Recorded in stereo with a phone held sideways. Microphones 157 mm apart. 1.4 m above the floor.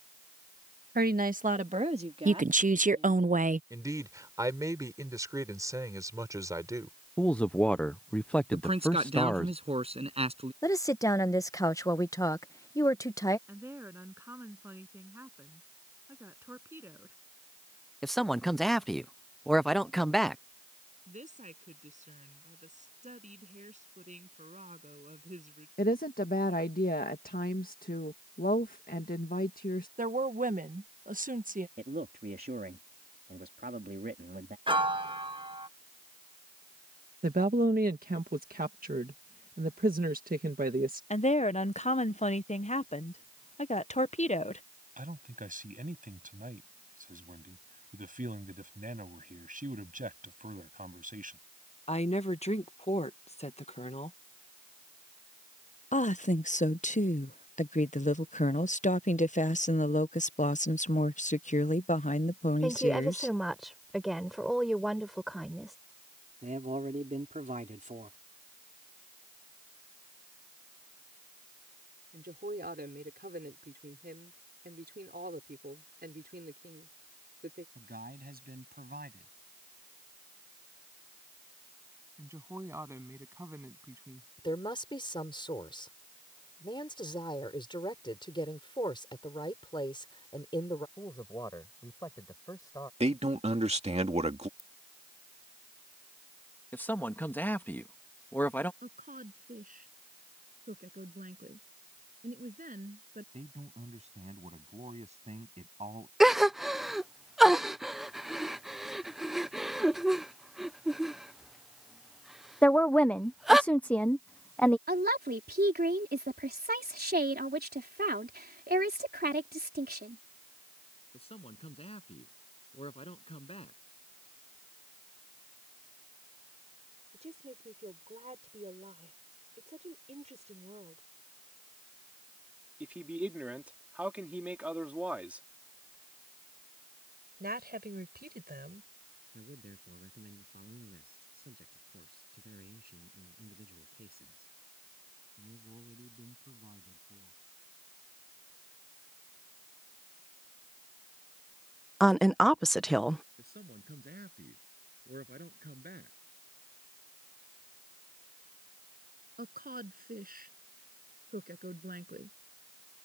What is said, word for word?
Pretty nice lot of burrows you've got. You can choose your own way. Indeed, I may be indiscreet in saying as much as I do. Pools of water reflected the, the first stars. The prince got down from his horse and asked... Let us sit down on this couch while we talk. You are too tight. And there an uncommon funny thing happened. I got torpedoed. If someone comes after you, or if I don't come back. This I could discern by the studied hair-splitting farrago of his... It isn't a bad idea at times to loaf and invite your... There were women, Asuncia. It looked reassuring, and was probably written with that... The Babylonian camp was captured, and the prisoners taken by the... And there an uncommon funny thing happened. I got torpedoed. I don't think I see anything tonight, says Wendy, with a feeling that if Nana were here, she would object to further conversation. I never drink port, said the colonel. I think so, too, agreed the little colonel, stopping to fasten the locust blossoms more securely behind the pony's ears. Thank you ever so much, again, for all your wonderful kindness. They have already been provided for. And Jehoiada made a covenant between him and between all the people and between the king that they... A guide has been provided. And Jehoiada made a covenant between... There must be some source. Man's desire is directed to getting force at the right place and in the right... Pools of water reflected the first star. They don't understand what a... If someone comes after you, or if I don't... A codfish, Cook echoed blankly. And it was then, but... They don't understand what a glorious thing it all... There were women, Asuncian, and the... A lovely pea green is the precise shade on which to found aristocratic distinction. If someone comes after you, or if I don't come back... It just makes me feel glad to be alive. It's such an interesting world. If he be ignorant, how can he make others wise? Not having repeated them. I would therefore recommend the following list, subject, of course, to variation in individual cases. They have already been provided for. On an opposite hill. If someone comes after you, or if I don't come back. A codfish, Cook echoed blankly.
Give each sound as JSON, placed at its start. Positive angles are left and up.
{"t": 0.9, "sound": "a woman speaking", "side_deg": -80}
{"t": 2.2, "sound": "a woman speaking", "side_deg": -55}
{"t": 3.7, "sound": "a man speaking", "side_deg": -20}
{"t": 7.2, "sound": "a man speaking", "side_deg": 5}
{"t": 8.5, "sound": "a man speaking", "side_deg": -40}
{"t": 10.6, "sound": "a woman speaking", "side_deg": 20}
{"t": 13.5, "sound": "a woman speaking", "side_deg": -15}
{"t": 18.0, "sound": "a man speaking", "side_deg": 0}
{"t": 21.1, "sound": "a woman speaking", "side_deg": -50}
{"t": 25.8, "sound": "a woman speaking", "side_deg": 65}
{"t": 30.0, "sound": "a woman speaking", "side_deg": -55}
{"t": 31.8, "sound": "a man speaking", "side_deg": -75}
{"t": 34.7, "sound": "a piano", "side_deg": -30}
{"t": 37.2, "sound": "a woman speaking", "side_deg": -65}
{"t": 41.1, "sound": "a woman speaking", "side_deg": 45}
{"t": 45.0, "sound": "a man speaking", "side_deg": -55}
{"t": 51.9, "sound": "a woman speaking", "side_deg": 40}
{"t": 55.9, "sound": "a woman speaking", "side_deg": 50}
{"t": 62.6, "sound": "a woman speaking", "side_deg": 0}
{"t": 66.4, "sound": "a man speaking", "side_deg": -55}
{"t": 72.1, "sound": "a woman speaking", "side_deg": -85}
{"t": 77.8, "sound": "a man speaking", "side_deg": -75}
{"t": 82.2, "sound": "a woman speaking", "side_deg": -20}
{"t": 84.4, "sound": "a woman speaking", "side_deg": 30}
{"t": 91.0, "sound": "a man speaking", "side_deg": 20}
{"t": 93.0, "sound": "a man speaking", "side_deg": -45}
{"t": 94.6, "sound": "a ringtone", "side_deg": 25}
{"t": 96.7, "sound": "a man speaking", "side_deg": 10}
{"t": 98.8, "sound": "a woman speaking", "side_deg": -55}
{"t": 103.3, "sound": "a man speaking", "side_deg": -45}
{"t": 106.2, "sound": "a gasp", "side_deg": 0}
{"t": 112.6, "sound": "a woman speaking", "side_deg": 10}
{"t": 114.9, "sound": "a woman speaking", "side_deg": -80}
{"t": 121.1, "sound": "a man speaking", "side_deg": 40}
{"t": 127.1, "sound": "a woman speaking", "side_deg": -45}
{"t": 132.8, "sound": "a man speaking", "side_deg": -10}
{"t": 137.4, "sound": "a woman speaking", "side_deg": -80}
{"t": 139.3, "sound": "a man speaking", "side_deg": -75}
{"t": 145.4, "sound": "a man speaking", "side_deg": -40}
{"t": 152.0, "sound": "a woman speaking", "side_deg": 0}
{"t": 153.4, "sound": "a man speaking", "side_deg": -80}
{"t": 159.4, "sound": "a woman speaking", "side_deg": -65}